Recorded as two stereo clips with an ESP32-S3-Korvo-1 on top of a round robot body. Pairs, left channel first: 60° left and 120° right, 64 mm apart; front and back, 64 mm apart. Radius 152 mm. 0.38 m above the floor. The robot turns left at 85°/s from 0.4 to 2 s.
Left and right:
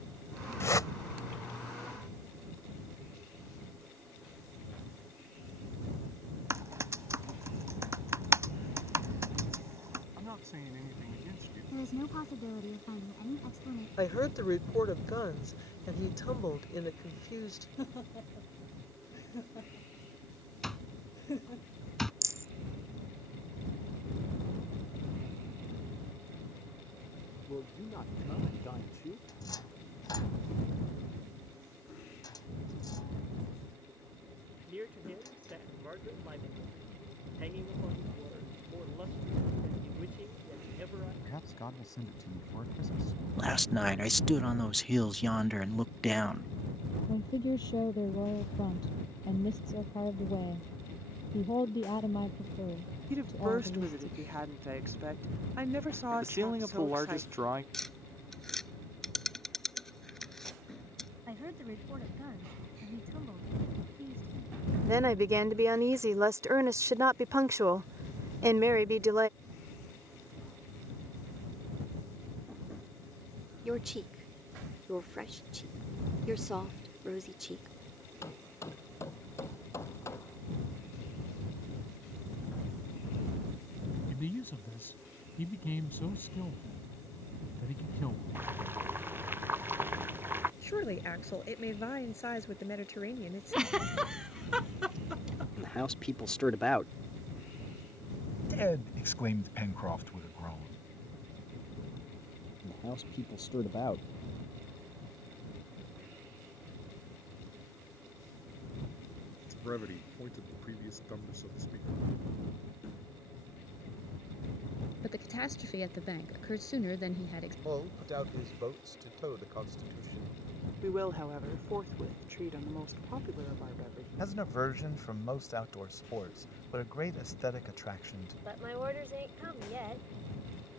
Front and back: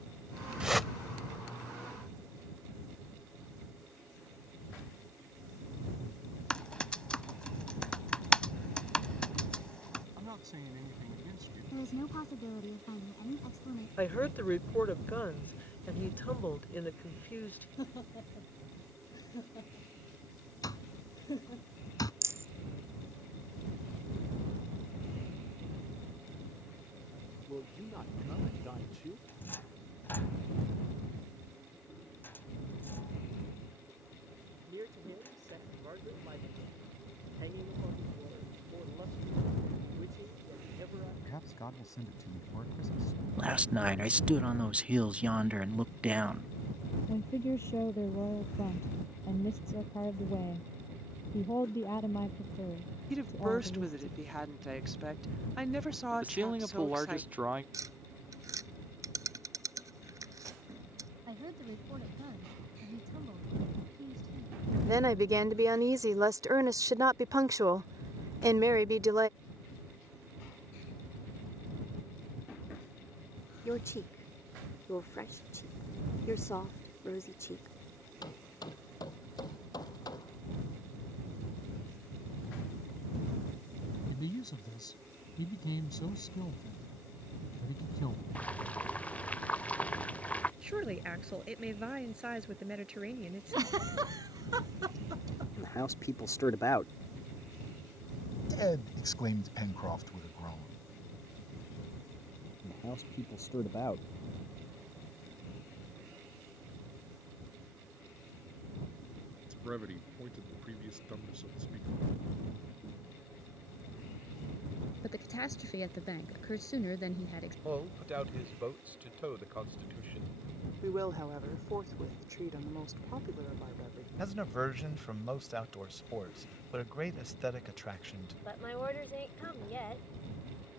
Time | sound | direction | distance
0.6 | a whoosh | 105° left | ?
6.5 | typing on a keyboard | 75° right | ?
10.2 | a man speaking | 165° right | ?
11.7 | a woman speaking | 30° left | ?
14.0 | a woman speaking | 60° left | ?
17.8 | laughter | 20° left | ?
20.6 | an alarm clock | 25° right | ?
22.2 | a rattle | 145° right | ?
27.5 | a man speaking | 95° left | ?
29.3 | a cupboard door | 60° left | ?
34.7 | a man speaking | 175° left | ?
41.2 | a man speaking | 30° left | ?
43.4 | a man speaking | 145° left | ?
47.1 | a woman speaking | 50° left | ?
53.1 | a woman speaking | 95° right | ?
56.2 | a man speaking | 125° right | ?
57.7 | tapping | 145° left | ?
61.3 | a woman speaking | 175° right | ?
64.8 | a woman speaking | 155° right | ?
73.6 | a woman speaking | 35° right | ?
78.2 | hammering | 15° left | ?
84.1 | a man speaking | straight ahead | ?
88.3 | boiling | 65° right | ?
90.6 | a woman speaking | 105° left | ?
93.5 | a giggle | 160° left | ?
95.6 | a man speaking | 15° right | ?
98.5 | a man speaking | 5° left | ?
102.6 | a man speaking | 40° left | ?
109.5 | a man speaking | 105° left | ?
115.0 | a woman speaking | 30° left | ?
117.7 | a man speaking | 115° right | ?
120.8 | a woman speaking | 165° right | ?
124.2 | a man speaking | 95° left | ?
128.4 | a woman speaking | 65° right | ?